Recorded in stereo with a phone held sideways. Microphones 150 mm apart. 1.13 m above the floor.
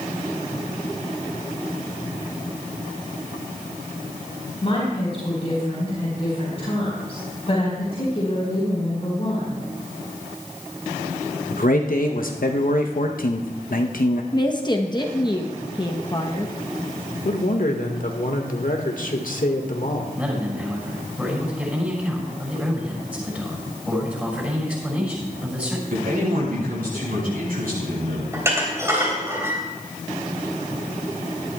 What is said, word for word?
My pets were different at different times, but I particularly remember one. Parade date was February fourteenth, nineteen... Missed him, didn't you? He inquired. Would wonder then that one of the records should say at the mall. None of them, however, were able to get any account of the early events of the dog, or to offer any explanation of the certain... If anyone becomes too much interested in them...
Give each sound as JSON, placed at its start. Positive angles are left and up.
{"t": 4.6, "sound": "a woman speaking", "side_deg": 40, "distance_m": 4.5}
{"t": 11.5, "sound": "a man speaking", "side_deg": 65, "distance_m": 0.8}
{"t": 14.3, "sound": "a woman speaking", "side_deg": 30, "distance_m": 0.9}
{"t": 17.2, "sound": "a man speaking", "side_deg": 65, "distance_m": 1.5}
{"t": 20.2, "sound": "a man speaking", "side_deg": -10, "distance_m": 5.5}
{"t": 25.9, "sound": "a man speaking", "side_deg": -75, "distance_m": 7.0}
{"t": 28.3, "sound": "dishes clattering", "side_deg": -20, "distance_m": 3.5}